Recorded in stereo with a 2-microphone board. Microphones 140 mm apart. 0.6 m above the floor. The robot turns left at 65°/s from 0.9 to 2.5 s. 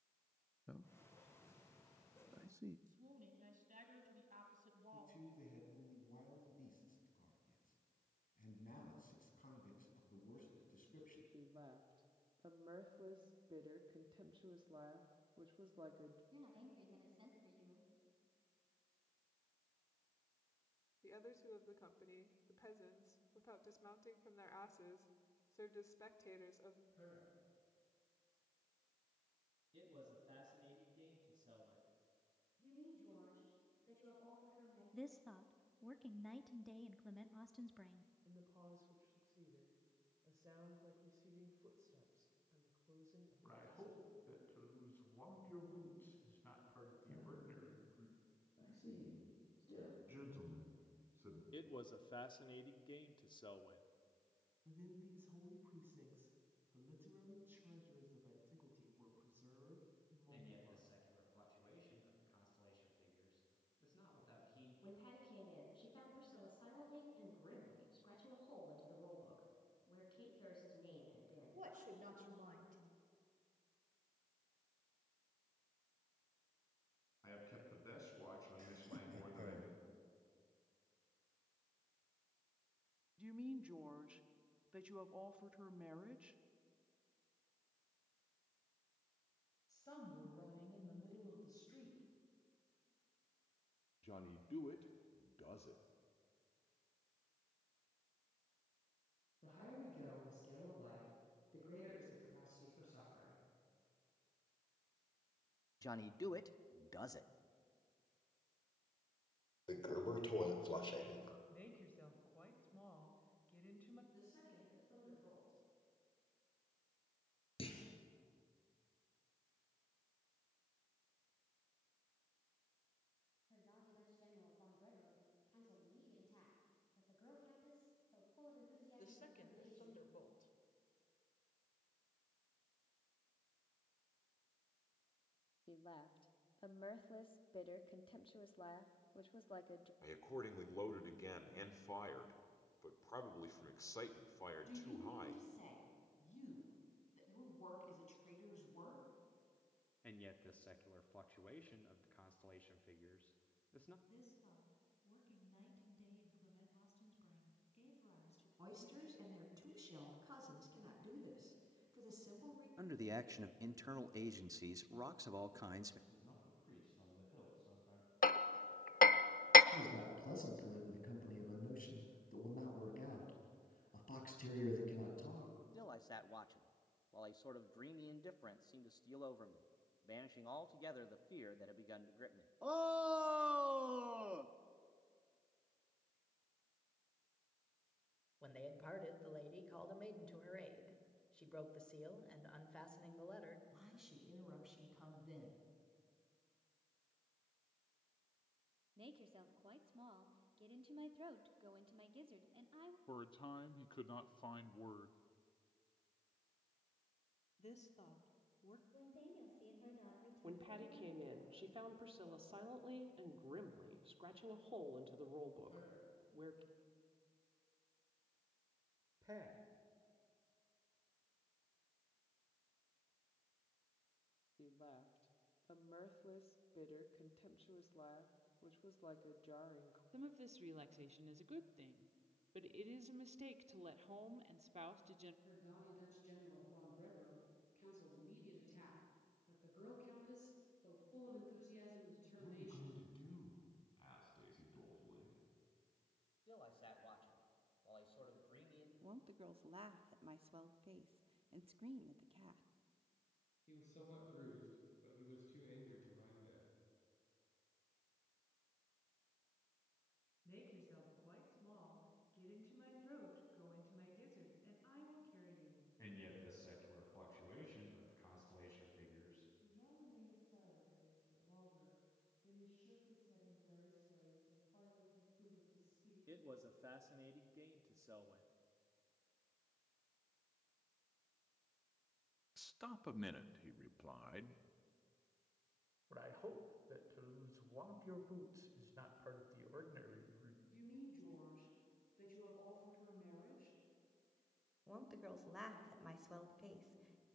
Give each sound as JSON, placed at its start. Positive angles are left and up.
{"t": 0.7, "sound": "a man speaking", "side_deg": 5, "distance_m": 0.6}
{"t": 2.9, "sound": "a woman speaking", "side_deg": -70, "distance_m": 4.0}
{"t": 4.9, "sound": "a man speaking", "side_deg": 75, "distance_m": 4.5}
{"t": 11.3, "sound": "a woman speaking", "side_deg": -35, "distance_m": 1.2}
{"t": 16.3, "sound": "a woman speaking", "side_deg": -35, "distance_m": 6.0}
{"t": 21.0, "sound": "a woman speaking", "side_deg": 20, "distance_m": 1.5}
{"t": 26.9, "sound": "a man speaking", "side_deg": 25, "distance_m": 7.0}
{"t": 29.7, "sound": "a man speaking", "side_deg": -35, "distance_m": 4.5}
{"t": 32.6, "sound": "a woman speaking", "side_deg": 20, "distance_m": 9.0}
{"t": 34.9, "sound": "a woman speaking", "side_deg": 0, "distance_m": 0.8}
{"t": 38.2, "sound": "a woman speaking", "side_deg": -20, "distance_m": 2.5}
{"t": 43.4, "sound": "a man speaking", "side_deg": 15, "distance_m": 6.0}
{"t": 47.1, "sound": "a man speaking", "side_deg": 45, "distance_m": 9.5}
{"t": 50.1, "sound": "a man speaking", "side_deg": -15, "distance_m": 5.0}
{"t": 51.5, "sound": "a man speaking", "side_deg": 35, "distance_m": 1.3}
{"t": 54.6, "sound": "a woman speaking", "side_deg": -15, "distance_m": 5.5}
{"t": 60.3, "sound": "a man speaking", "side_deg": 30, "distance_m": 8.0}
{"t": 64.8, "sound": "a woman speaking", "side_deg": 35, "distance_m": 6.0}
{"t": 71.5, "sound": "a woman speaking", "side_deg": -70, "distance_m": 3.5}
{"t": 77.2, "sound": "a man speaking", "side_deg": 25, "distance_m": 7.5}
{"t": 78.6, "sound": "laughter", "side_deg": -75, "distance_m": 2.5}
{"t": 83.2, "sound": "a woman speaking", "side_deg": -10, "distance_m": 1.1}
{"t": 89.7, "sound": "a woman speaking", "side_deg": 25, "distance_m": 4.0}
{"t": 94.0, "sound": "a man speaking", "side_deg": 45, "distance_m": 1.0}
{"t": 99.4, "sound": "a man speaking", "side_deg": 60, "distance_m": 6.5}
{"t": 105.8, "sound": "a man speaking", "side_deg": 25, "distance_m": 0.8}
{"t": 109.7, "sound": "a toilet flushing", "side_deg": 35, "distance_m": 2.5}
{"t": 111.5, "sound": "a woman speaking", "side_deg": 10, "distance_m": 2.5}
{"t": 114.1, "sound": "a woman speaking", "side_deg": 30, "distance_m": 9.5}
{"t": 117.6, "sound": "a clunk", "side_deg": 40, "distance_m": 3.0}
{"t": 123.5, "sound": "a woman speaking", "side_deg": 30, "distance_m": 4.0}
{"t": 129.0, "sound": "a woman speaking", "side_deg": 70, "distance_m": 2.0}
{"t": 135.7, "sound": "a woman speaking", "side_deg": 40, "distance_m": 1.1}
{"t": 140.0, "sound": "a man speaking", "side_deg": 25, "distance_m": 1.7}
{"t": 144.7, "sound": "a woman speaking", "side_deg": 55, "distance_m": 5.5}
{"t": 150.0, "sound": "a man speaking", "side_deg": 10, "distance_m": 1.1}
{"t": 154.1, "sound": "a woman speaking", "side_deg": 50, "distance_m": 5.5}
{"t": 158.6, "sound": "a woman speaking", "side_deg": -25, "distance_m": 5.5}
{"t": 162.8, "sound": "a man speaking", "side_deg": -25, "distance_m": 0.9}
{"t": 166.1, "sound": "a man speaking", "side_deg": 35, "distance_m": 4.5}
{"t": 168.2, "sound": "hammering", "side_deg": 85, "distance_m": 0.7}
{"t": 169.7, "sound": "a man speaking", "side_deg": 80, "distance_m": 4.5}
{"t": 175.7, "sound": "a man speaking", "side_deg": 30, "distance_m": 0.7}
{"t": 182.6, "sound": "a shout", "side_deg": -10, "distance_m": 0.7}
{"t": 188.4, "sound": "a man speaking", "side_deg": 5, "distance_m": 2.0}
{"t": 193.7, "sound": "a woman speaking", "side_deg": -5, "distance_m": 5.0}
{"t": 199.0, "sound": "a woman speaking", "side_deg": -40, "distance_m": 1.4}
{"t": 203.1, "sound": "a man speaking", "side_deg": 35, "distance_m": 0.8}
{"t": 207.6, "sound": "a woman speaking", "side_deg": 50, "distance_m": 1.4}
{"t": 208.9, "sound": "a woman speaking", "side_deg": 55, "distance_m": 2.5}
{"t": 210.4, "sound": "a woman speaking", "side_deg": -40, "distance_m": 1.8}
{"t": 215.6, "sound": "a man speaking", "side_deg": 45, "distance_m": 5.0}
{"t": 219.2, "sound": "a man speaking", "side_deg": -25, "distance_m": 1.7}
{"t": 224.6, "sound": "a woman speaking", "side_deg": 45, "distance_m": 1.2}
{"t": 230.1, "sound": "a woman speaking", "side_deg": -50, "distance_m": 1.1}
{"t": 235.4, "sound": "a woman speaking", "side_deg": 60, "distance_m": 9.0}
{"t": 242.4, "sound": "a man speaking", "side_deg": 40, "distance_m": 5.0}
{"t": 246.5, "sound": "a man speaking", "side_deg": 40, "distance_m": 3.0}
{"t": 249.0, "sound": "a woman speaking", "side_deg": -40, "distance_m": 0.8}
{"t": 253.7, "sound": "a man speaking", "side_deg": 55, "distance_m": 9.0}
{"t": 260.4, "sound": "a woman speaking", "side_deg": 20, "distance_m": 8.0}
{"t": 266.0, "sound": "a man speaking", "side_deg": 20, "distance_m": 5.5}
{"t": 269.6, "sound": "a woman speaking", "side_deg": 50, "distance_m": 5.5}
{"t": 276.3, "sound": "a man speaking", "side_deg": -20, "distance_m": 1.2}
{"t": 282.6, "sound": "a man speaking", "side_deg": 0, "distance_m": 0.8}
{"t": 286.1, "sound": "a man speaking", "side_deg": -20, "distance_m": 2.5}
{"t": 290.7, "sound": "a woman speaking", "side_deg": 85, "distance_m": 10.0}
{"t": 294.9, "sound": "a woman speaking", "side_deg": 0, "distance_m": 2.5}